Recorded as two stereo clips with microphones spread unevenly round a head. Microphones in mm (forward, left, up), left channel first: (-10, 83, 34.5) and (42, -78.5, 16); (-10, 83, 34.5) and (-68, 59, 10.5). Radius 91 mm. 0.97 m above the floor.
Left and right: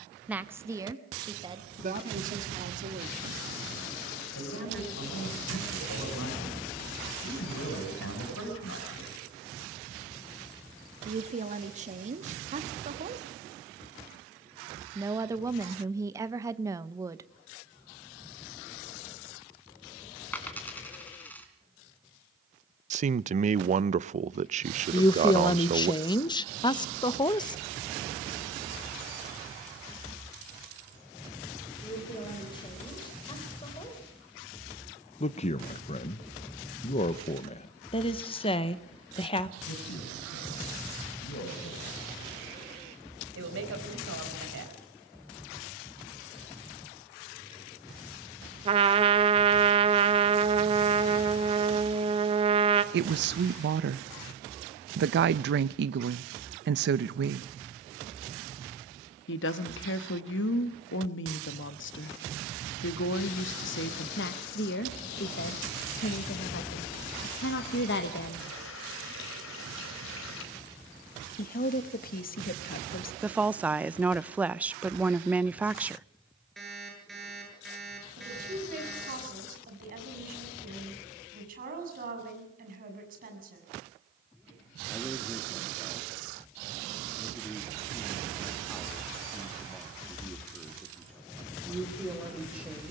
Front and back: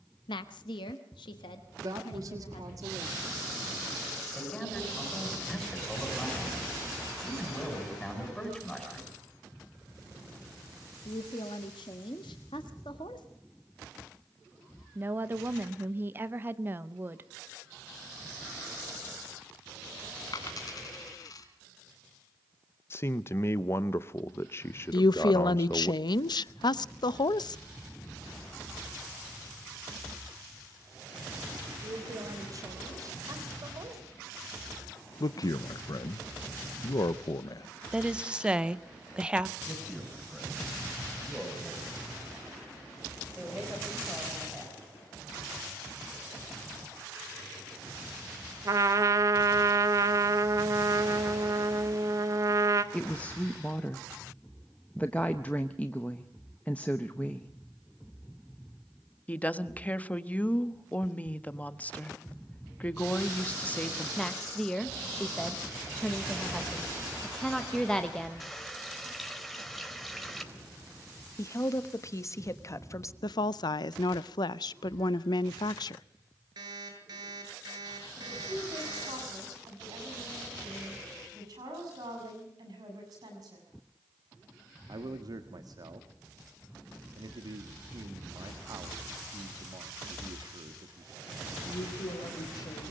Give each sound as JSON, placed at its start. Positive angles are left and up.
{"t": 0.3, "sound": "a woman speaking", "azimuth_deg": 5, "distance_m": 1.1}
{"t": 1.8, "sound": "a woman speaking", "azimuth_deg": -115, "distance_m": 1.6}
{"t": 4.3, "sound": "a man speaking", "azimuth_deg": 100, "distance_m": 6.0}
{"t": 11.1, "sound": "a woman speaking", "azimuth_deg": -25, "distance_m": 1.3}
{"t": 14.9, "sound": "a woman speaking", "azimuth_deg": -135, "distance_m": 0.9}
{"t": 20.3, "sound": "a dropped coin", "azimuth_deg": 30, "distance_m": 3.0}
{"t": 22.9, "sound": "a man speaking", "azimuth_deg": -50, "distance_m": 0.5}
{"t": 24.9, "sound": "a woman speaking", "azimuth_deg": 40, "distance_m": 0.7}
{"t": 31.8, "sound": "a woman speaking", "azimuth_deg": 175, "distance_m": 4.5}
{"t": 35.2, "sound": "a man speaking", "azimuth_deg": 60, "distance_m": 0.6}
{"t": 37.9, "sound": "a woman speaking", "azimuth_deg": 160, "distance_m": 1.1}
{"t": 39.7, "sound": "a man speaking", "azimuth_deg": 125, "distance_m": 7.0}
{"t": 43.3, "sound": "a man speaking", "azimuth_deg": -75, "distance_m": 5.5}
{"t": 48.6, "sound": "a trumpet", "azimuth_deg": -130, "distance_m": 1.1}
{"t": 52.9, "sound": "a woman speaking", "azimuth_deg": -65, "distance_m": 0.5}
{"t": 59.3, "sound": "a woman speaking", "azimuth_deg": 95, "distance_m": 1.3}
{"t": 64.2, "sound": "a woman speaking", "azimuth_deg": 115, "distance_m": 1.4}
{"t": 68.4, "sound": "a running tap", "azimuth_deg": 110, "distance_m": 3.5}
{"t": 71.4, "sound": "a woman speaking", "azimuth_deg": 70, "distance_m": 1.4}
{"t": 73.2, "sound": "a woman speaking", "azimuth_deg": 0, "distance_m": 0.5}
{"t": 76.6, "sound": "an alarm clock", "azimuth_deg": -165, "distance_m": 8.0}
{"t": 78.2, "sound": "a woman speaking", "azimuth_deg": -115, "distance_m": 6.5}
{"t": 84.9, "sound": "a man speaking", "azimuth_deg": -165, "distance_m": 1.5}
{"t": 91.7, "sound": "a woman speaking", "azimuth_deg": 10, "distance_m": 3.0}